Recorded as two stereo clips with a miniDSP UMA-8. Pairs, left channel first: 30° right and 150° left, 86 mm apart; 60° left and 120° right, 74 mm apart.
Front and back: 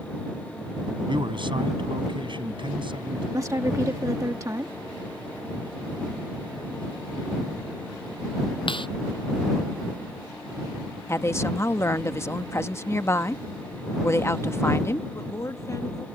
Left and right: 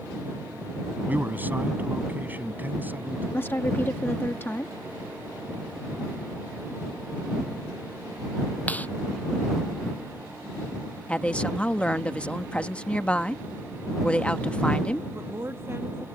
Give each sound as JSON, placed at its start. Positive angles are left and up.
{"t": 1.1, "sound": "a man speaking", "azimuth_deg": 175}
{"t": 3.3, "sound": "a woman speaking", "azimuth_deg": 110}
{"t": 8.7, "sound": "a clap", "azimuth_deg": -10}
{"t": 11.1, "sound": "a woman speaking", "azimuth_deg": -5}
{"t": 15.1, "sound": "a woman speaking", "azimuth_deg": -75}